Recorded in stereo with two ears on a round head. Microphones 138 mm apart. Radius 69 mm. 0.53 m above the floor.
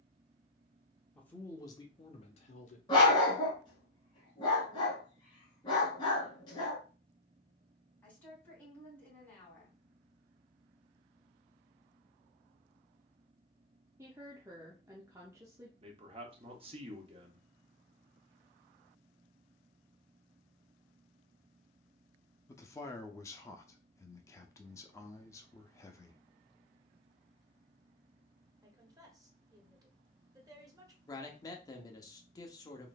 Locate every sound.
1.1 s a man speaking: 10° left (ahead or behind), 1.0 m; by 2.8 s 50° left (ahead or behind), 1.1 m
2.9 s a dog barking: 30° left (ahead or behind), 1.9 m
8.0 s a woman speaking: 15° left (ahead or behind), 2.5 m
14.0 s a woman speaking: 20° right (ahead or behind), 0.8 m
15.8 s a man speaking: 40° right (ahead or behind), 0.9 m
22.5 s a man speaking: 20° left (ahead or behind), 0.6 m
28.6 s a woman speaking: 25° right (ahead or behind), 1.1 m
31.1 s a man speaking: 25° left (ahead or behind), 0.8 m